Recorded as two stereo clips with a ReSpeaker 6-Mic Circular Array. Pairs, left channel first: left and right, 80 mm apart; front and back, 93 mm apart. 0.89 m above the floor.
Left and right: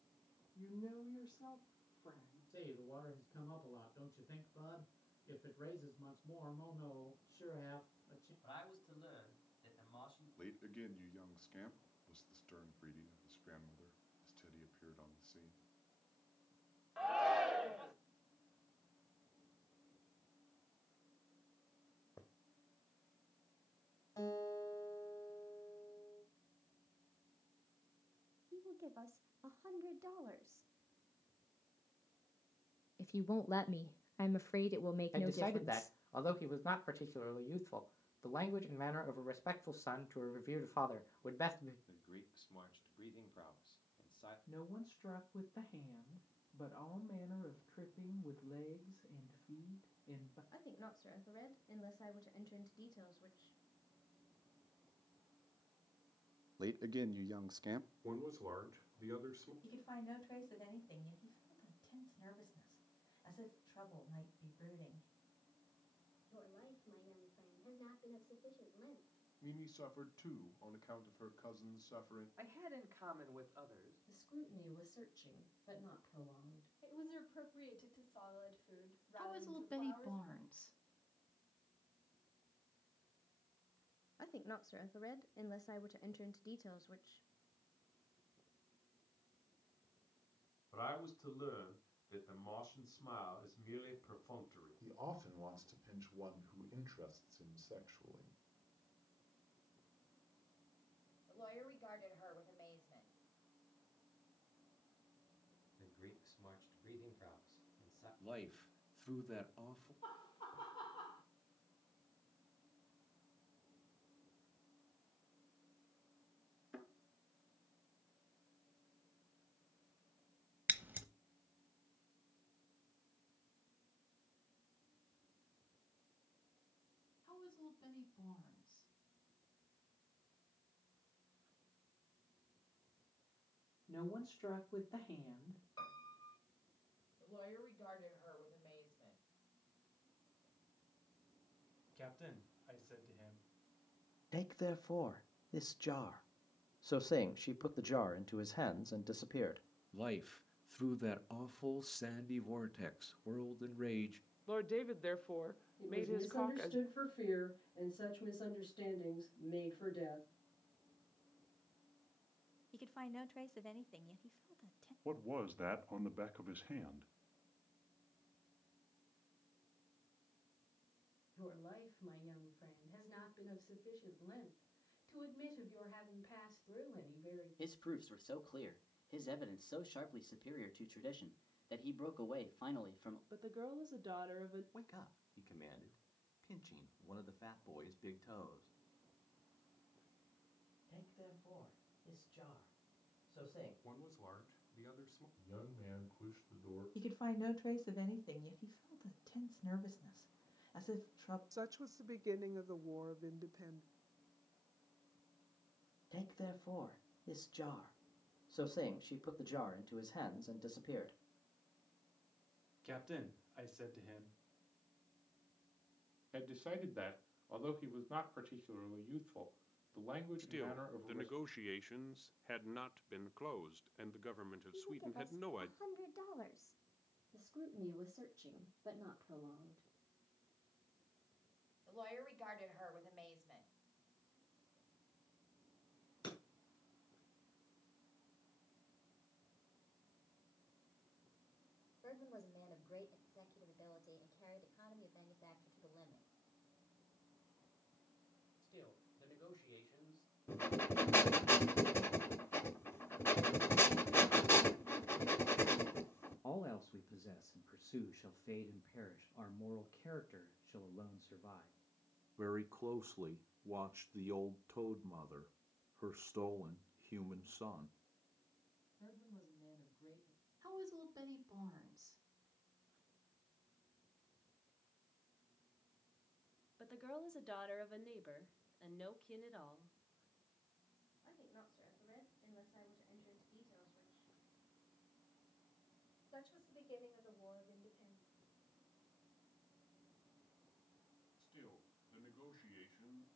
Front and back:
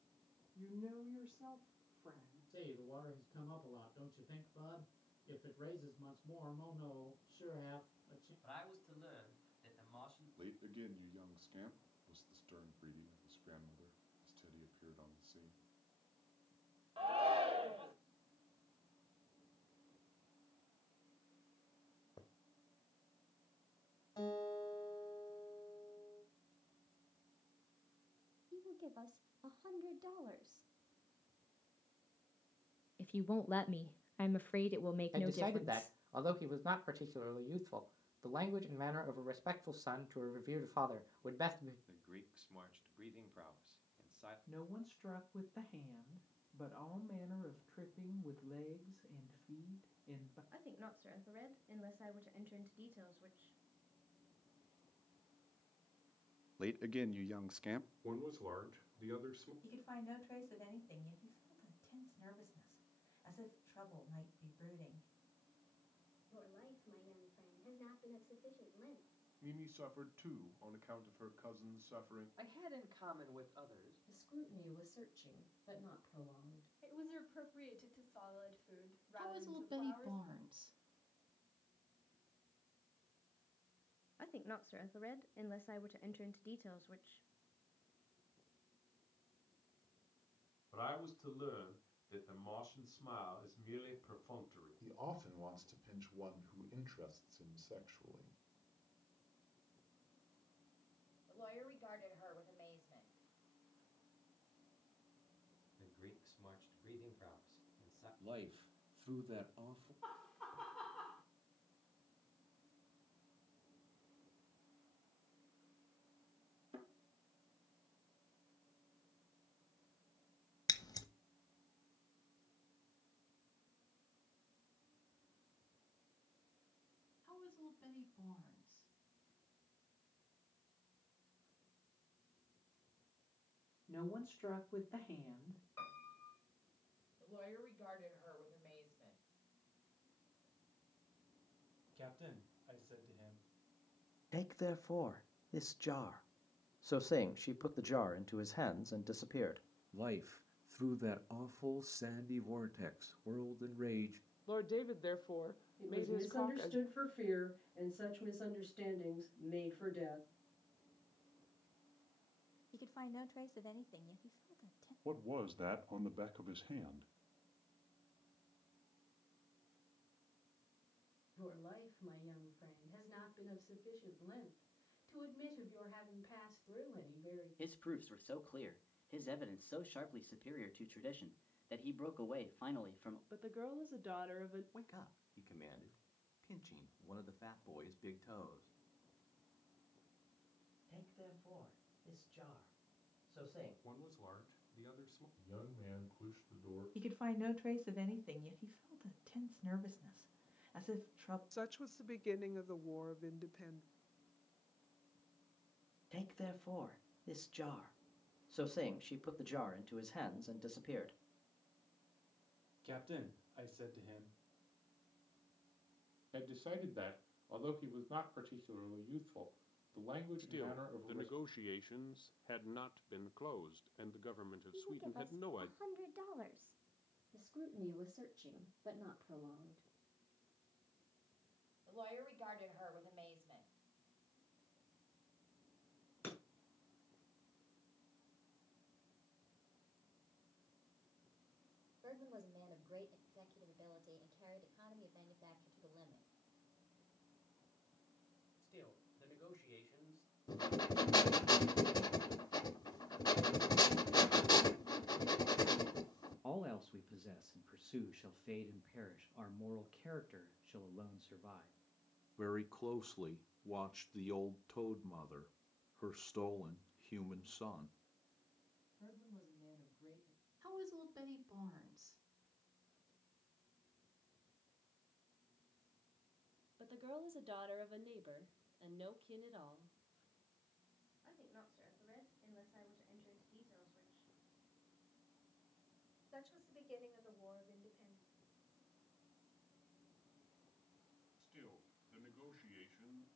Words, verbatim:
You know yourself, friend. Say, the water has come up a lot, don't you think, Bud? If it raises much more, Momo will sure have a chance. But I was to learn that the Martian... Late again, you young scamp, was the stern greeting of his grandmother as Teddy appeared on the scene. He will give us a hundred dollars. If you won't let me, I'm afraid it will make I no difference. I decided that, although he was not particularly youthful, the language and manner of a respectful son to a revered father would best be... The Greeks marched breathing prowess and silent. No one struck with the hand, but all manner of tripping with legs and feet and... I think not, Sir Ethelred, unless I were to enter into details which... Late again, you young scamp. One was large, the other small. He could find no trace of anything, yet he felt a tense nervousness, as if trouble might be brooding. Your life, my young friend, has not been of sufficient length. Mimi suffered too, on account of her cousin's suffering. I had in common with others. The scrutiny was searching, but not prolonged. It was appropriated to solid food. How is little Betty Barnes? I think not, Sir Ethelred, unless I were to enter into details which... But I was to learn that the Martian smile is merely perfunctory. He often wants to pinch one who interests him sexually. The lawyer regarded her with amazement. The Greeks marched breathing prowess and sucked life through that awful... How is little Betty Barnes? No one struck with the hand. The lawyer regarded her with amazement. Captain, I said to him, take therefore this jar. So saying, she put the jar into his hands and disappeared. Life, through that awful sandy vortex, whirled in rage. Lord David, therefore, it made his cock as... misunderstood for fear, and such misunderstandings made for death. He could find no trace of anything, yet he felt a tense... What was that on the back of his hand? Your life, my young friend, has not been of sufficient length to admit of your having passed through any very... His proofs were so clear, his evidence so sharply superior to tradition, that he broke away, finally, from... But the girl is a daughter of a... Wake up, he commanded, pinching one of the fat boy's big toes. Take therefore this jar. So saying, one was large, the other small. The young man pushed the door. He could find no trace of anything, yet he felt a tense nervousness, as if trouble... Such was the beginning of the War of Independence. Take therefore this jar. So saying, she put the jar into his hands and disappeared. Captain, I said to him, had decided that, although he was not particularly youthful, the language Still, and manner of... the negotiations had not been closed, and the government of Sweden had no idea... a hundred dollars. The scrutiny was searching, but not prolonged. The lawyer regarded her with amazement. Bergman was a man of great executive ability and carried economy of manufacture to the limit. Still, the negotiations... All else we possess and pursue shall fade and perish. Our moral character shall alone survive. Very closely watched the old toad mother, her stolen human son. Bergman was a man of great... How is little Betty Barnes? But the girl is a daughter of a neighbor, and no kin at all. I think not, Sir Ethelred, unless I were to enter into details which... Such was the beginning of the War of Independence. Still, the negotiations...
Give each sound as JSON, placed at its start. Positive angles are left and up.
{"t": 0.6, "sound": "a woman speaking", "azimuth_deg": 105, "distance_m": 2.5}
{"t": 2.5, "sound": "a man speaking", "azimuth_deg": 45, "distance_m": 4.0}
{"t": 8.4, "sound": "a man speaking", "azimuth_deg": 80, "distance_m": 7.0}
{"t": 10.4, "sound": "a man speaking", "azimuth_deg": 170, "distance_m": 1.7}
{"t": 17.0, "sound": "a shout", "azimuth_deg": -175, "distance_m": 1.9}
{"t": 22.2, "sound": "footsteps", "azimuth_deg": 40, "distance_m": 1.7}
{"t": 24.2, "sound": "a guitar", "azimuth_deg": 50, "distance_m": 3.0}
{"t": 28.5, "sound": "a woman speaking", "azimuth_deg": -140, "distance_m": 1.5}
{"t": 33.0, "sound": "a woman speaking", "azimuth_deg": 60, "distance_m": 0.5}
{"t": 35.1, "sound": "a man speaking", "azimuth_deg": 135, "distance_m": 1.2}
{"t": 41.9, "sound": "a man speaking", "azimuth_deg": 100, "distance_m": 1.4}
{"t": 44.5, "sound": "a woman speaking", "azimuth_deg": 90, "distance_m": 1.4}
{"t": 50.5, "sound": "a woman speaking", "azimuth_deg": 110, "distance_m": 1.7}
{"t": 56.6, "sound": "a man speaking", "azimuth_deg": -100, "distance_m": 0.5}
{"t": 58.0, "sound": "a man speaking", "azimuth_deg": -140, "distance_m": 3.0}
{"t": 59.6, "sound": "a woman speaking", "azimuth_deg": 60, "distance_m": 5.0}
{"t": 66.3, "sound": "a woman speaking", "azimuth_deg": 65, "distance_m": 5.0}
{"t": 69.4, "sound": "a man speaking", "azimuth_deg": 120, "distance_m": 1.9}
{"t": 72.4, "sound": "a man speaking", "azimuth_deg": -145, "distance_m": 2.0}
{"t": 74.1, "sound": "a woman speaking", "azimuth_deg": 55, "distance_m": 5.0}
{"t": 76.8, "sound": "a woman speaking", "azimuth_deg": 80, "distance_m": 4.5}
{"t": 79.2, "sound": "a woman speaking", "azimuth_deg": 160, "distance_m": 1.7}
{"t": 84.2, "sound": "a woman speaking", "azimuth_deg": 65, "distance_m": 0.7}
{"t": 90.7, "sound": "a man speaking", "azimuth_deg": 50, "distance_m": 4.5}
{"t": 94.8, "sound": "a man speaking", "azimuth_deg": -135, "distance_m": 2.5}
{"t": 101.3, "sound": "a woman speaking", "azimuth_deg": 60, "distance_m": 5.0}
{"t": 105.8, "sound": "a man speaking", "azimuth_deg": 50, "distance_m": 6.5}
{"t": 108.2, "sound": "a man speaking", "azimuth_deg": 175, "distance_m": 1.6}
{"t": 110.0, "sound": "laughter", "azimuth_deg": 80, "distance_m": 1.9}
{"t": 116.7, "sound": "a thud", "azimuth_deg": 180, "distance_m": 4.0}
{"t": 120.7, "sound": "scissors", "azimuth_deg": -30, "distance_m": 0.9}
{"t": 127.2, "sound": "a woman speaking", "azimuth_deg": 75, "distance_m": 6.0}
{"t": 133.9, "sound": "a woman speaking", "azimuth_deg": 60, "distance_m": 2.0}
{"t": 135.8, "sound": "a piano", "azimuth_deg": 60, "distance_m": 4.5}
{"t": 137.2, "sound": "a woman speaking", "azimuth_deg": 85, "distance_m": 5.0}
{"t": 141.9, "sound": "a man speaking", "azimuth_deg": 170, "distance_m": 4.0}
{"t": 144.3, "sound": "a man speaking", "azimuth_deg": 55, "distance_m": 0.8}
{"t": 149.9, "sound": "a man speaking", "azimuth_deg": 175, "distance_m": 0.9}
{"t": 154.5, "sound": "a woman speaking", "azimuth_deg": 15, "distance_m": 0.8}
{"t": 155.8, "sound": "a woman speaking", "azimuth_deg": 75, "distance_m": 6.5}
{"t": 162.7, "sound": "a woman speaking", "azimuth_deg": 10, "distance_m": 0.7}
{"t": 165.1, "sound": "a man speaking", "azimuth_deg": -160, "distance_m": 1.0}
{"t": 171.4, "sound": "a woman speaking", "azimuth_deg": 55, "distance_m": 4.5}
{"t": 177.6, "sound": "a man speaking", "azimuth_deg": 70, "distance_m": 1.4}
{"t": 183.3, "sound": "a woman speaking", "azimuth_deg": -110, "distance_m": 0.8}
{"t": 184.7, "sound": "a man speaking", "azimuth_deg": 50, "distance_m": 1.2}
{"t": 190.9, "sound": "a man speaking", "azimuth_deg": 90, "distance_m": 5.5}
{"t": 193.8, "sound": "a man speaking", "azimuth_deg": 45, "distance_m": 2.0}
{"t": 195.4, "sound": "a man speaking", "azimuth_deg": 50, "distance_m": 3.5}
{"t": 196.9, "sound": "a woman speaking", "azimuth_deg": 105, "distance_m": 1.5}
{"t": 201.5, "sound": "a woman speaking", "azimuth_deg": -85, "distance_m": 0.5}
{"t": 206.1, "sound": "a man speaking", "azimuth_deg": 85, "distance_m": 1.6}
{"t": 212.8, "sound": "a man speaking", "azimuth_deg": -170, "distance_m": 2.5}
{"t": 216.3, "sound": "a man speaking", "azimuth_deg": -165, "distance_m": 1.9}
{"t": 220.4, "sound": "a man speaking", "azimuth_deg": -5, "distance_m": 0.6}
{"t": 224.7, "sound": "a woman speaking", "azimuth_deg": 115, "distance_m": 1.2}
{"t": 227.3, "sound": "a woman speaking", "azimuth_deg": -140, "distance_m": 2.0}
{"t": 231.9, "sound": "a woman speaking", "azimuth_deg": 180, "distance_m": 4.5}
{"t": 236.2, "sound": "breaking glass", "azimuth_deg": 65, "distance_m": 6.0}
{"t": 242.0, "sound": "a woman speaking", "azimuth_deg": 135, "distance_m": 3.5}
{"t": 248.6, "sound": "a man speaking", "azimuth_deg": 55, "distance_m": 4.5}
{"t": 250.5, "sound": "breathing", "azimuth_deg": 35, "distance_m": 1.0}
{"t": 256.4, "sound": "a man speaking", "azimuth_deg": 100, "distance_m": 1.1}
{"t": 262.4, "sound": "a man speaking", "azimuth_deg": -80, "distance_m": 0.8}
{"t": 269.0, "sound": "a woman speaking", "azimuth_deg": 55, "distance_m": 5.5}
{"t": 270.6, "sound": "a woman speaking", "azimuth_deg": -130, "distance_m": 3.0}
{"t": 276.8, "sound": "a woman speaking", "azimuth_deg": 170, "distance_m": 1.3}
{"t": 281.2, "sound": "a woman speaking", "azimuth_deg": 90, "distance_m": 5.0}
{"t": 286.3, "sound": "a woman speaking", "azimuth_deg": 90, "distance_m": 5.0}
{"t": 291.4, "sound": "a man speaking", "azimuth_deg": 95, "distance_m": 4.0}